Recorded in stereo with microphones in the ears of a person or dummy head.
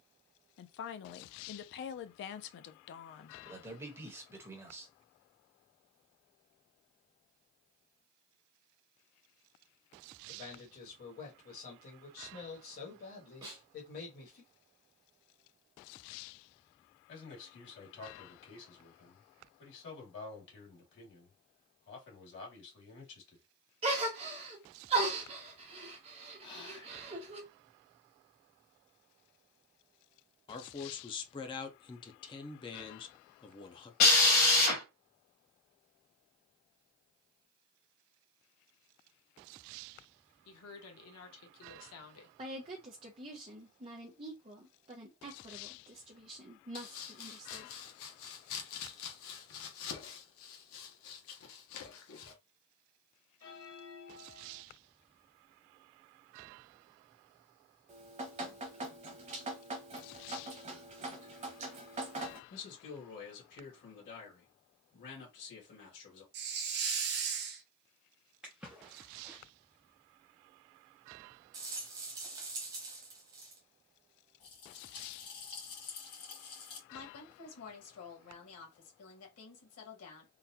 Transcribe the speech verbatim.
And finally, in the pale advancement of dawn, let there be peace between us. The bandages were wet with something which smelled so badly it made me feel... As an excuse, I talked over cases with him, but he seldom volunteered an opinion. Often was obviously uninterested. Our force was spread out into ten bands of one hundred. He heard an inarticulate sounding. By a good distribution, not an equal, but an equitable distribution must be understood. Missus Gilroy has appeared from the diary. Ran up to see if the master was up. Mike went for his morning stroll around the office, feeling that things had settled down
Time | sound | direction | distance
0.6 | a woman speaking | 65° left (ahead or behind) | 0.6 m
3.5 | a man speaking | 15° right (ahead or behind) | 1.2 m
10.3 | a man speaking | 55° left (ahead or behind) | 1.6 m
13.4 | a snare drum | 20° right (ahead or behind) | 1.7 m
17.1 | a man speaking | 70° left (ahead or behind) | 2.5 m
23.8 | a gasp | 30° right (ahead or behind) | 1.3 m
26.4 | whispering | 30° left (ahead or behind) | 1.4 m
30.5 | a man speaking | 20° left (ahead or behind) | 0.5 m
34.0 | a drill | 55° left (ahead or behind) | 1.7 m
40.5 | a woman speaking | 85° left | 1.2 m
42.4 | a woman speaking | 30° right (ahead or behind) | 0.7 m
46.8 | chopping | 65° left (ahead or behind) | 1.0 m
53.4 | a bell | 75° left (ahead or behind) | 1.8 m
57.9 | dripping | 30° right (ahead or behind) | 0.7 m
62.5 | a man speaking | 55° left (ahead or behind) | 1.8 m
66.3 | a hiss | 55° right (ahead or behind) | 0.6 m
68.4 | a splash | centre (ahead or behind) | 0.8 m
71.5 | a rattle | 15° right (ahead or behind) | 0.8 m
74.4 | a pop | 60° left (ahead or behind) | 1.9 m
76.9 | a woman speaking | 75° left (ahead or behind) | 1.8 m